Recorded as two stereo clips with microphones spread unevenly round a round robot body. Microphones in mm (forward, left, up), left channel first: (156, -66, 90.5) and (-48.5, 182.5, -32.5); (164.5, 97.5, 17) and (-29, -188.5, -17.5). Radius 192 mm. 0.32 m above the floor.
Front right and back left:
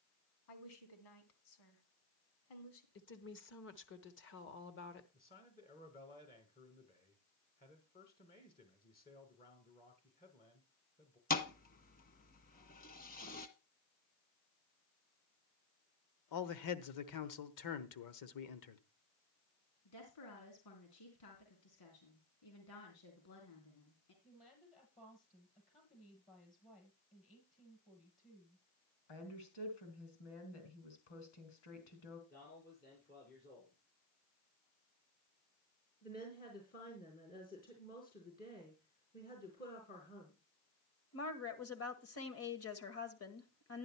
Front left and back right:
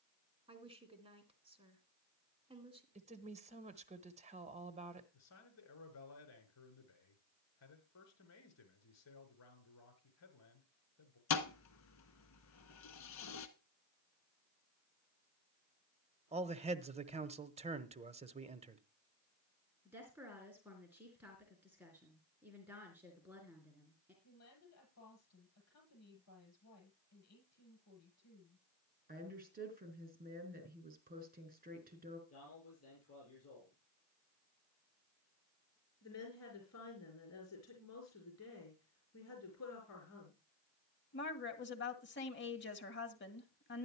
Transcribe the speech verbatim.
I wish you good night, sir. And Lucy. It did me so much good to tell all about it. The sign of the Arabella at anchor in the bay had at first amazed him as he sailed round the rocky headland that All the heads of the council turned to us as we entered. Desperados formed the chief topic of discussion. Even Don showed the bloodhound in him. He landed at Boston, accompanied by his wife, in eighteen forty-two. I understood from his man that he was posting straight to Dover. Donald was then twelve years old. The men had to find them, and as it took most of the day, we had to put off our hunt. Margaret was about the same age as her husband, a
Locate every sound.
0.5 s a woman speaking: 50° right, 3 m
3.0 s a woman speaking: 105° right, 1.0 m
5.1 s a man speaking: 15° left, 5 m
11.3 s a thud: 15° left, 1.3 m
16.3 s a man speaking: 70° right, 1.0 m
19.9 s a woman speaking: 40° right, 3.5 m
24.2 s a woman speaking: 20° left, 9.5 m
29.1 s a woman speaking: 65° right, 4.5 m
32.3 s a man speaking: 10° left, 7.5 m
36.0 s a woman speaking: 15° left, 4.5 m
41.1 s a woman speaking: straight ahead, 1.9 m